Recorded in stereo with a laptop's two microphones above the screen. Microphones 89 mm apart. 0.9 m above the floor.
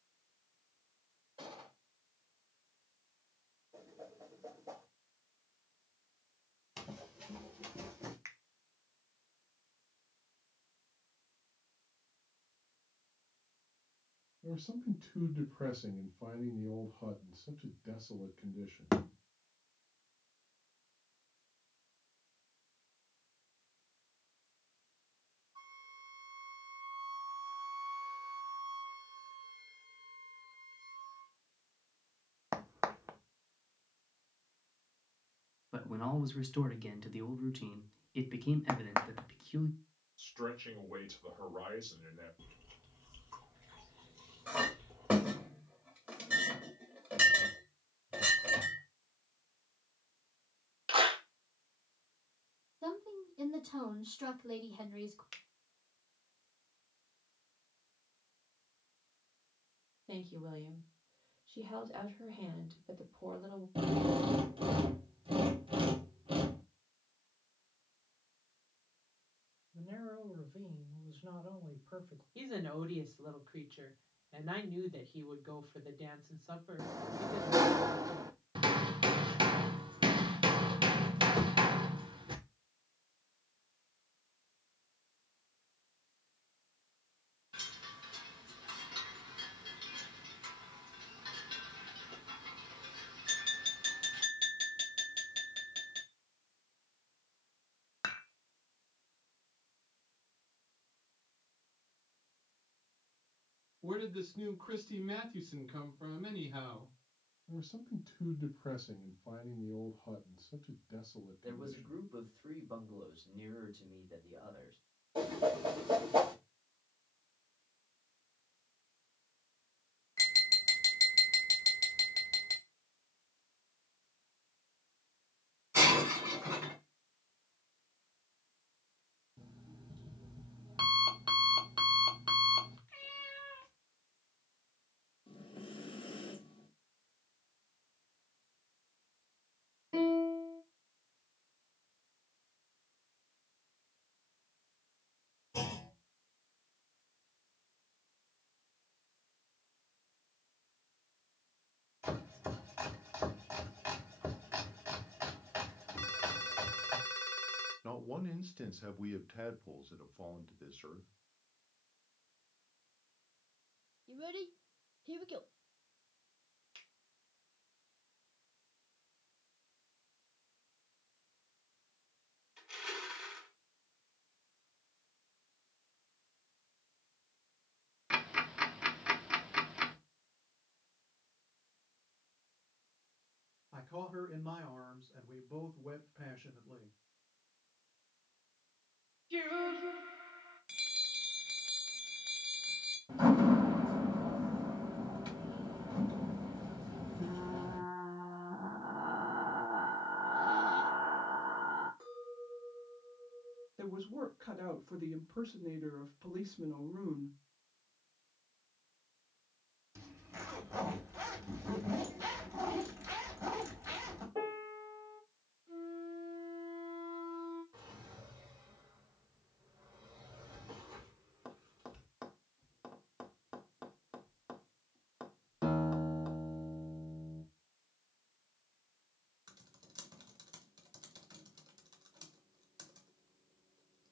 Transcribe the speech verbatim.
There's something too depressing in finding the old hut in such a desolate condition. But when all was restored again to the old routine, it became evident that the peculiar... Stretching away to the horizon in that... Something in the tone struck Lady Henry's... Thank you, William. She held out her hand, but the poor little... The narrow ravine was not only perfect... He's an odious little creature, and I knew that he would go for the dance and supper. Where did this new Christy Mathewson come from, anyhow? There was something too depressing in finding the old hut in such a desolate condition. There was a group of three bungalows nearer to me than the others. Not one instance have we of tadpoles that have fallen to this earth. You ready? Here we go. I caught her in my arms, and we both wept passionately. There was work cut out for the impersonator of Policeman O'Roon.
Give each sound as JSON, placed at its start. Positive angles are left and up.
{"t": 1.4, "sound": "a gunshot", "side_deg": -85, "distance_m": 3.5}
{"t": 3.7, "sound": "a whoosh", "side_deg": -35, "distance_m": 1.2}
{"t": 6.8, "sound": "running footsteps", "side_deg": 0, "distance_m": 1.3}
{"t": 8.2, "sound": "a finger snap", "side_deg": -35, "distance_m": 0.8}
{"t": 14.4, "sound": "a man speaking", "side_deg": -20, "distance_m": 1.3}
{"t": 18.9, "sound": "a thud", "side_deg": 5, "distance_m": 0.9}
{"t": 25.6, "sound": "a flute", "side_deg": -75, "distance_m": 3.5}
{"t": 32.5, "sound": "a crack", "side_deg": -35, "distance_m": 0.6}
{"t": 35.7, "sound": "a man speaking", "side_deg": -5, "distance_m": 1.8}
{"t": 38.7, "sound": "a crack", "side_deg": -20, "distance_m": 0.7}
{"t": 40.2, "sound": "a man speaking", "side_deg": -50, "distance_m": 2.5}
{"t": 42.4, "sound": "chewing", "side_deg": -35, "distance_m": 2.0}
{"t": 44.5, "sound": "a clink", "side_deg": -15, "distance_m": 2.0}
{"t": 50.9, "sound": "a clap", "side_deg": -80, "distance_m": 0.6}
{"t": 52.8, "sound": "a woman speaking", "side_deg": -80, "distance_m": 2.5}
{"t": 55.3, "sound": "a finger snap", "side_deg": 5, "distance_m": 1.4}
{"t": 60.1, "sound": "a woman speaking", "side_deg": -60, "distance_m": 2.0}
{"t": 63.8, "sound": "a drill", "side_deg": -85, "distance_m": 0.8}
{"t": 69.7, "sound": "a man speaking", "side_deg": -75, "distance_m": 3.0}
{"t": 72.3, "sound": "a woman speaking", "side_deg": -75, "distance_m": 2.5}
{"t": 76.8, "sound": "a sliding door", "side_deg": -40, "distance_m": 0.5}
{"t": 78.5, "sound": "hammering", "side_deg": -65, "distance_m": 0.6}
{"t": 81.4, "sound": "a thud", "side_deg": -80, "distance_m": 3.5}
{"t": 87.5, "sound": "a chime", "side_deg": -65, "distance_m": 1.9}
{"t": 93.2, "sound": "tapping", "side_deg": -85, "distance_m": 2.5}
{"t": 98.0, "sound": "dishes clattering", "side_deg": 45, "distance_m": 0.6}
{"t": 103.8, "sound": "a man speaking", "side_deg": -80, "distance_m": 3.5}
{"t": 107.5, "sound": "a man speaking", "side_deg": 45, "distance_m": 1.1}
{"t": 111.4, "sound": "a man speaking", "side_deg": -50, "distance_m": 3.0}
{"t": 115.2, "sound": "a whoosh", "side_deg": -85, "distance_m": 3.0}
{"t": 120.2, "sound": "tapping", "side_deg": 35, "distance_m": 1.1}
{"t": 125.7, "sound": "breaking glass", "side_deg": -35, "distance_m": 2.0}
{"t": 129.4, "sound": "an alarm clock", "side_deg": -60, "distance_m": 0.8}
{"t": 132.9, "sound": "a cat meowing", "side_deg": 25, "distance_m": 1.0}
{"t": 135.3, "sound": "breathing", "side_deg": 75, "distance_m": 0.8}
{"t": 139.9, "sound": "a piano", "side_deg": -50, "distance_m": 2.5}
{"t": 145.5, "sound": "a clunk", "side_deg": 35, "distance_m": 0.8}
{"t": 152.0, "sound": "chopping", "side_deg": -30, "distance_m": 1.9}
{"t": 156.0, "sound": "a ringtone", "side_deg": 25, "distance_m": 0.5}
{"t": 157.8, "sound": "a man speaking", "side_deg": -15, "distance_m": 1.0}
{"t": 164.1, "sound": "a child speaking", "side_deg": -65, "distance_m": 0.6}
{"t": 166.8, "sound": "a finger snap", "side_deg": -85, "distance_m": 1.5}
{"t": 172.6, "sound": "crushing", "side_deg": -5, "distance_m": 1.9}
{"t": 178.1, "sound": "ticking", "side_deg": -10, "distance_m": 1.0}
{"t": 183.7, "sound": "a man speaking", "side_deg": -25, "distance_m": 1.2}
{"t": 189.3, "sound": "singing", "side_deg": -60, "distance_m": 2.5}
{"t": 190.7, "sound": "a bell", "side_deg": -10, "distance_m": 0.8}
{"t": 193.1, "sound": "a door slam", "side_deg": -55, "distance_m": 2.5}
{"t": 197.2, "sound": "frying", "side_deg": -80, "distance_m": 2.0}
{"t": 202.0, "sound": "a clink", "side_deg": -65, "distance_m": 1.6}
{"t": 203.8, "sound": "a woman speaking", "side_deg": -50, "distance_m": 1.6}
{"t": 209.9, "sound": "a zipper", "side_deg": -35, "distance_m": 2.0}
{"t": 214.3, "sound": "a piano", "side_deg": -70, "distance_m": 2.5}
{"t": 215.7, "sound": "a flute", "side_deg": -65, "distance_m": 1.7}
{"t": 217.7, "sound": "a drawer", "side_deg": -55, "distance_m": 2.5}
{"t": 221.4, "sound": "tapping", "side_deg": -10, "distance_m": 1.1}
{"t": 225.6, "sound": "a guitar", "side_deg": -60, "distance_m": 1.7}
{"t": 229.5, "sound": "typing on a keyboard", "side_deg": -50, "distance_m": 0.8}